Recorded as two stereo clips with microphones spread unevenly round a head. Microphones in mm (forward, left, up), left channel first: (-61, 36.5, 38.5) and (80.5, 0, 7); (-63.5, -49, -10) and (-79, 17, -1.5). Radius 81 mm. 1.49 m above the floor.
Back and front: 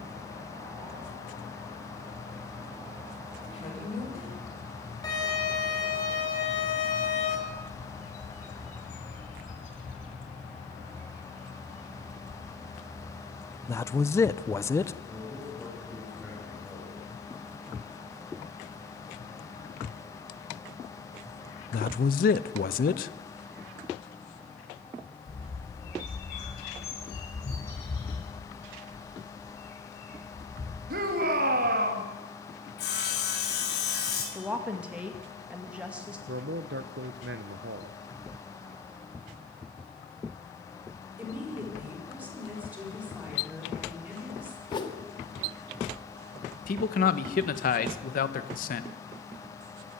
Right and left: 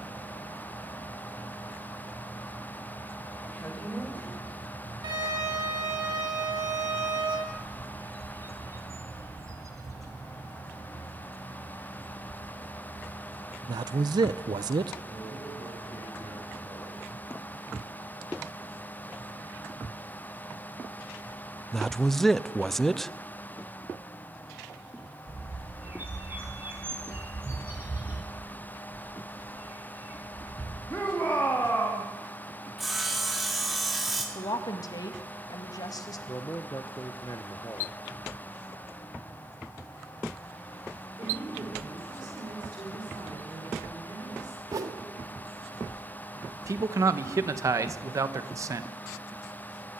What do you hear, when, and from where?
3.4 s a woman speaking: 140° right, 8 m
5.0 s a violin: 100° left, 9 m
7.5 s a bird: 135° left, 3 m
13.7 s a man speaking: 95° left, 0.8 m
15.1 s a man speaking: 85° left, 7.5 m
21.7 s a man speaking: 160° right, 0.7 m
25.3 s a bird: 160° left, 8 m
30.9 s a shout: straight ahead, 2.5 m
32.8 s sawing: 170° right, 4.5 m
34.4 s a woman speaking: 95° right, 2.5 m
36.3 s a man speaking: 10° right, 0.8 m
41.2 s a woman speaking: 65° left, 7 m
44.7 s a whoosh: 115° left, 1.7 m
46.6 s a man speaking: 140° left, 1.5 m